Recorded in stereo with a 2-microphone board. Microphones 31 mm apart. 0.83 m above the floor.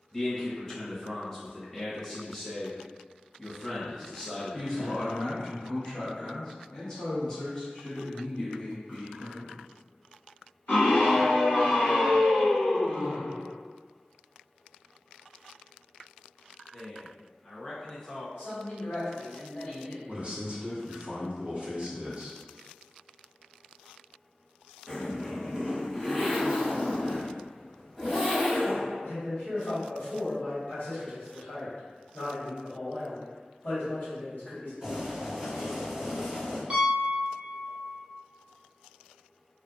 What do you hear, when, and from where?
0.1 s a man speaking: 15° left (ahead or behind), 1.2 m
4.5 s a man speaking: 25° left (ahead or behind), 1.2 m
10.7 s a scream: 60° left (ahead or behind), 1.7 m
16.7 s a man speaking: 20° left (ahead or behind), 0.7 m
18.4 s a man speaking: 70° left (ahead or behind), 1.4 m
20.1 s a man speaking: 35° right (ahead or behind), 0.6 m
24.9 s a zipper: 20° left (ahead or behind), 1.3 m
29.0 s a man speaking: 60° left (ahead or behind), 1.4 m
34.8 s boiling: 25° right (ahead or behind), 1.1 m
36.7 s a piano: 35° right (ahead or behind), 0.9 m